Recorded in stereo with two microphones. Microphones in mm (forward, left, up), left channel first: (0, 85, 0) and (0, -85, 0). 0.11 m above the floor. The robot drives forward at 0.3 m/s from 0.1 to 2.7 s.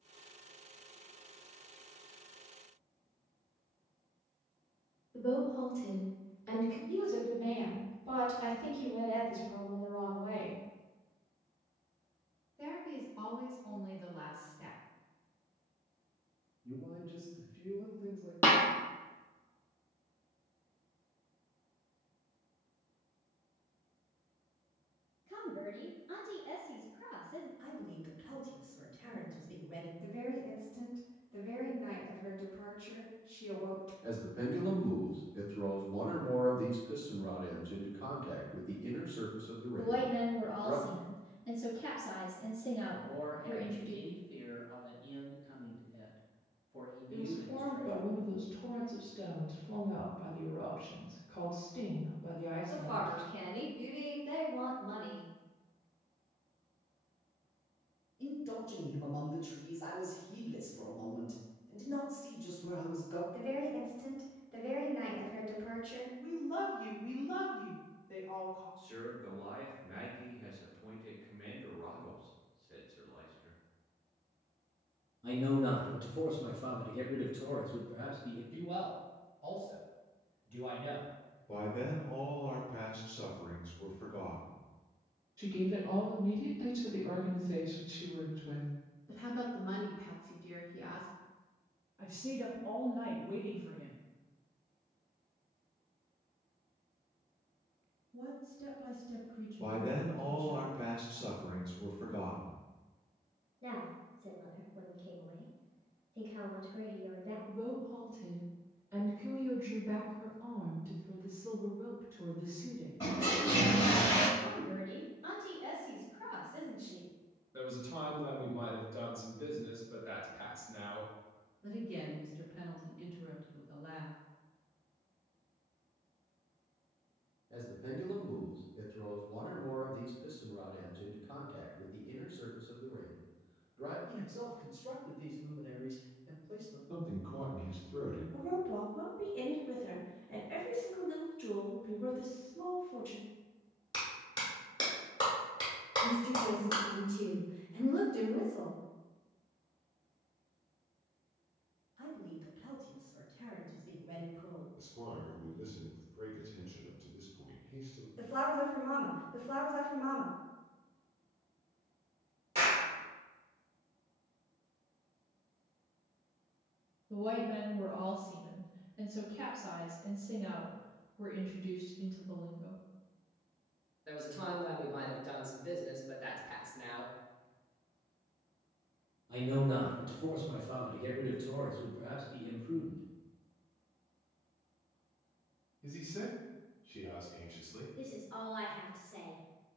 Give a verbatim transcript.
The boat halted, and he was a good man, but I think he went at this problem the wrong way. Therapy is always only the last step. You mind just a few little things like Come, Bertie. Auntie Essie's cross, and I believe the Peltius Sir Terence was being ready. The very instant, the very night of her departure, she awoke. As the pendulum moves, it throws one or more of these piston rod ends into contact with the inner surface of the The white radio. men were all Rub- seamen, and so capsized and sing out Nor were had he introduced. any fear of an end coming to it, for he It was knew his formed by trade. one of those torrents of stones flung out by the eruptions, called Sting by the The Icelanders. farmers can't need beauty, they want money. Indulging him among the trees, I was heedless for a moment, and did not see just where I was going. The very instant, the very night of her departure. We love you, we love you, they all called. Sir Goliath Maggi has appointed Commander Ruggles, said Sir Leicester. I know not, but to force my father to get rid of Torrance would perhaps be... Be well. Also, do I know? By then all our past sufferings were forgotten. She gave it all immediately to the organization she worked with. But how about the money, Patsy dear? He asked. I've stayed up all night waiting for him. What step-by-step creature? By then all our past sufferings were forgotten. Now, said Mother, when we came away, think how much greater your advantage. The boat halted, and Kuyo drew back her arm to throw the silver rope toward the Sudic. Come, Bertie. Auntie Essie's cross, isn't she? There was a time when we might have done some business, but that's past now. But again, Mister Pendleton interrupted with a laugh. As the pendulum moves, it throws one or more of these piston rod ends into contact with the inner surface of the ring. Gravity himself constructed these luminaries and placed them... Something caught in his throat and... A roadblock won't be in it with her, and every single little jewel will be worth a small fortune. Mister Joseph came too, and looked and whistled. I believe the Peltius Sir Terence was being read in prose. The squire, who had listened with great attention up to this point, hastily... The flowers are for Mama. The flowers are for Mama. The white men were all seamen, and so capsize and sing out were introduced into the lingo. There was a time when we might have done some business, but that's past now. I know not, but to force my father to get rid of Torrance would perhaps be imprudent. Is he sick? She asked anxiously. This is all I have to say.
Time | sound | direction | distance
5.1 | a woman speaking | 15° left (ahead or behind) | 1.3 m
6.9 | a woman speaking | 40° right (ahead or behind) | 1.6 m
12.6 | a woman speaking | 20° right (ahead or behind) | 1.8 m
16.6 | a man speaking | 20° right (ahead or behind) | 1.4 m
18.4 | a snare drum | 15° left (ahead or behind) | 0.6 m
25.3 | a woman speaking | 40° right (ahead or behind) | 1.9 m
27.6 | a woman speaking | 10° right (ahead or behind) | 1.4 m
30.0 | a woman speaking | 30° right (ahead or behind) | 1.6 m
34.0 | a man speaking | 20° right (ahead or behind) | 1.5 m
39.8 | a woman speaking | 25° left (ahead or behind) | 1.6 m
42.9 | a man speaking | 30° right (ahead or behind) | 1.3 m
47.1 | a woman speaking | 5° left (ahead or behind) | 1.8 m
52.7 | a woman speaking | 25° right (ahead or behind) | 2.0 m
58.2 | a man speaking | 20° left (ahead or behind) | 1.6 m
63.3 | a woman speaking | 10° right (ahead or behind) | 1.6 m
66.2 | a woman speaking | 15° left (ahead or behind) | 1.6 m
68.8 | a man speaking | 5° right (ahead or behind) | 1.6 m
75.2 | a man speaking | 25° right (ahead or behind) | 1.5 m
78.5 | a man speaking | 45° right (ahead or behind) | 1.7 m
81.5 | a man speaking | 10° left (ahead or behind) | 1.3 m
85.4 | a woman speaking | 25° right (ahead or behind) | 1.8 m
89.1 | a woman speaking | 15° left (ahead or behind) | 1.2 m
92.0 | a woman speaking | 20° right (ahead or behind) | 1.6 m
98.1 | a woman speaking | 20° right (ahead or behind) | 1.1 m
99.6 | a man speaking | 30° right (ahead or behind) | 1.3 m
103.6 | a woman speaking | 40° right (ahead or behind) | 1.3 m
107.5 | a woman speaking | 20° right (ahead or behind) | 1.9 m
113.0 | a toilet flushing | 25° left (ahead or behind) | 1.5 m
114.4 | a woman speaking | 45° right (ahead or behind) | 1.7 m
117.5 | a man speaking | 20° right (ahead or behind) | 1.2 m
121.6 | a woman speaking | 10° right (ahead or behind) | 1.8 m
127.5 | a man speaking | 30° right (ahead or behind) | 1.9 m
134.1 | a man speaking | 40° right (ahead or behind) | 1.6 m
136.9 | a man speaking | 5° right (ahead or behind) | 1.5 m
138.3 | a woman speaking | 10° left (ahead or behind) | 1.8 m
143.9 | a clap | 25° left (ahead or behind) | 1.0 m
146.0 | a woman speaking | 20° left (ahead or behind) | 1.4 m
152.0 | a woman speaking | 40° right (ahead or behind) | 1.4 m
154.8 | a man speaking | 45° right (ahead or behind) | 1.5 m
158.2 | a woman speaking | 25° left (ahead or behind) | 1.2 m
162.6 | a clap | 40° right (ahead or behind) | 1.7 m
167.1 | a woman speaking | 20° right (ahead or behind) | 1.1 m
174.1 | a man speaking | 5° right (ahead or behind) | 1.3 m
179.3 | a man speaking | 30° right (ahead or behind) | 1.6 m
185.8 | a man speaking | 15° left (ahead or behind) | 2.0 m
188.0 | a woman speaking | 5° left (ahead or behind) | 1.3 m